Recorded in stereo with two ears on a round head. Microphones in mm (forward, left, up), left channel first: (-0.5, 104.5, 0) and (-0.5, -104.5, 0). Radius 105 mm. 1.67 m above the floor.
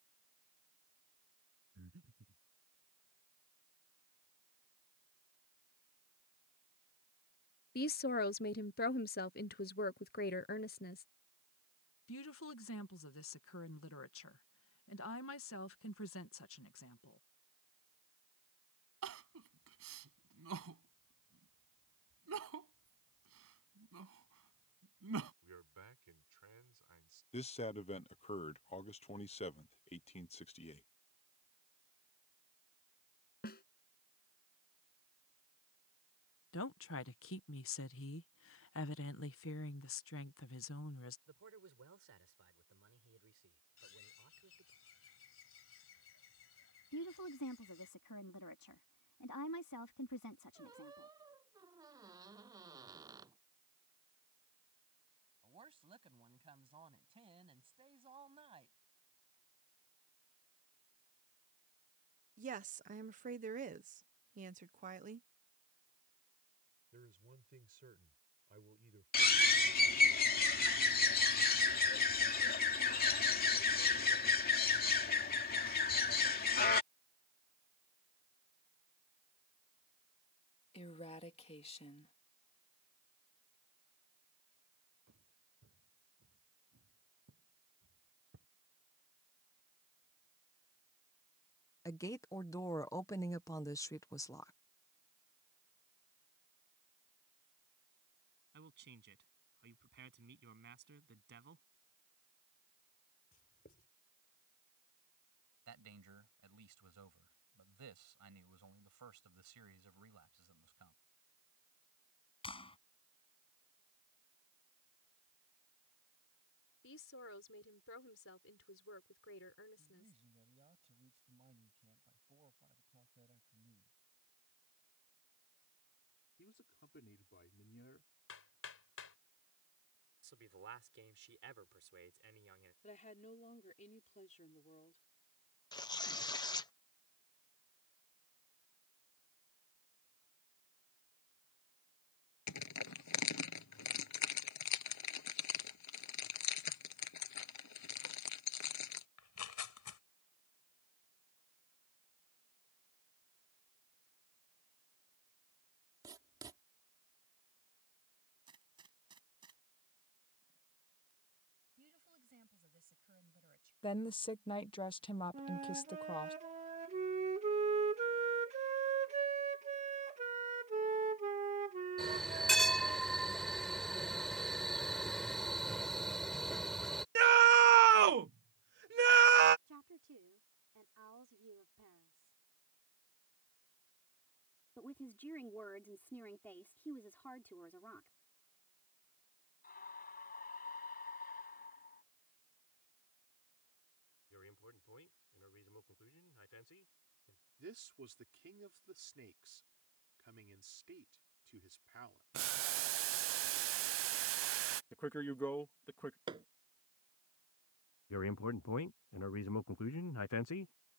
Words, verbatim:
These sorrows made him throw himself into his work with greater earnestness. Beautiful examples of this occur in literature, and I myself can present such an example. No. No. No. No. We are back in Trans Einstein. This sad event occurred August twenty-seventh, eighteen sixty-eight. "Don't try to keep me," said he, evidently fearing the strength of his own wrist. The porter was well satisfied with the money he had received, but when he ought to have... Beautiful examples of this occur in literature, and I myself can present such an example. A worse-looking one comes on at ten and stays all night. "Yes, I am afraid there is," he answered quietly. "There is one thing certain. I will either..." Eradication. A gate or door opening upon the street was locked. "I will change it. Are you prepared to meet your master, the devil?" That danger, at least, was over, but this, I knew, was only the first of the series of relapses that must come. These sorrows made him throw himself into his work with greater earnestness. He reasoned that he ought to reach the mining camp by four or five o'clock that afternoon. He was accompanied by Meniere. This will be the last game she ever persuades any young in. But I had no longer any pleasure in the world. Beautiful examples of this occur in literature. Then the sick knight dressed him up and kissed the cross. No! No! Chapter two, An Owl's View of Paris. But with his jeering words and sneering face, he was as hard to her as a rock. Very important point, and a reasonable conclusion, I fancy. This was the king of the snakes, coming in state to his palace. The quicker you go, the quicker... Very important point, and a reasonable conclusion, I fancy.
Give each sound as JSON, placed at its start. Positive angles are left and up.
{"t": 1.8, "sound": "breathing", "side_deg": -55}
{"t": 7.8, "sound": "a woman speaking", "side_deg": 40}
{"t": 12.1, "sound": "a woman speaking", "side_deg": 60}
{"t": 19.0, "sound": "crying", "side_deg": -65}
{"t": 25.4, "sound": "a man speaking", "side_deg": -90}
{"t": 27.3, "sound": "a man speaking", "side_deg": 25}
{"t": 33.4, "sound": "a snare drum", "side_deg": 40}
{"t": 36.5, "sound": "a woman speaking", "side_deg": 60}
{"t": 41.3, "sound": "a man speaking", "side_deg": -60}
{"t": 43.8, "sound": "a bird", "side_deg": 65}
{"t": 46.9, "sound": "a woman speaking", "side_deg": 85}
{"t": 50.5, "sound": "a squeak", "side_deg": -15}
{"t": 55.4, "sound": "a woman speaking", "side_deg": -25}
{"t": 62.4, "sound": "a woman speaking", "side_deg": -35}
{"t": 66.9, "sound": "a man speaking", "side_deg": -40}
{"t": 69.1, "sound": "a bird", "side_deg": 40}
{"t": 80.7, "sound": "a woman speaking", "side_deg": 25}
{"t": 85.1, "sound": "footsteps", "side_deg": -55}
{"t": 91.8, "sound": "a woman speaking", "side_deg": 15}
{"t": 98.5, "sound": "a man speaking", "side_deg": -45}
{"t": 103.3, "sound": "writing", "side_deg": 40}
{"t": 105.7, "sound": "a man speaking", "side_deg": -90}
{"t": 112.4, "sound": "a clap", "side_deg": 25}
{"t": 116.8, "sound": "a woman speaking", "side_deg": 60}
{"t": 119.8, "sound": "a man speaking", "side_deg": -25}
{"t": 126.4, "sound": "a man speaking", "side_deg": 50}
{"t": 128.3, "sound": "hammering", "side_deg": 60}
{"t": 130.2, "sound": "a man speaking", "side_deg": -50}
{"t": 132.8, "sound": "a woman speaking", "side_deg": 30}
{"t": 135.7, "sound": "tearing paper", "side_deg": 20}
{"t": 142.5, "sound": "crushing", "side_deg": 85}
{"t": 149.2, "sound": "tearing paper", "side_deg": 80}
{"t": 156.0, "sound": "writing", "side_deg": -15}
{"t": 158.5, "sound": "a gunshot", "side_deg": -20}
{"t": 161.8, "sound": "a woman speaking", "side_deg": -40}
{"t": 163.8, "sound": "a woman speaking", "side_deg": 20}
{"t": 165.3, "sound": "a flute", "side_deg": -30}
{"t": 172.0, "sound": "a bell", "side_deg": 0}
{"t": 177.2, "sound": "a scream", "side_deg": -45}
{"t": 179.7, "sound": "a woman speaking", "side_deg": -75}
{"t": 184.8, "sound": "a woman speaking", "side_deg": 10}
{"t": 189.6, "sound": "a scream", "side_deg": 40}
{"t": 194.3, "sound": "a man speaking", "side_deg": 70}
{"t": 197.6, "sound": "a man speaking", "side_deg": -50}
{"t": 202.3, "sound": "boiling", "side_deg": -60}
{"t": 204.9, "sound": "a man speaking", "side_deg": 10}
{"t": 206.3, "sound": "hammering", "side_deg": -20}
{"t": 208.1, "sound": "a man speaking", "side_deg": 75}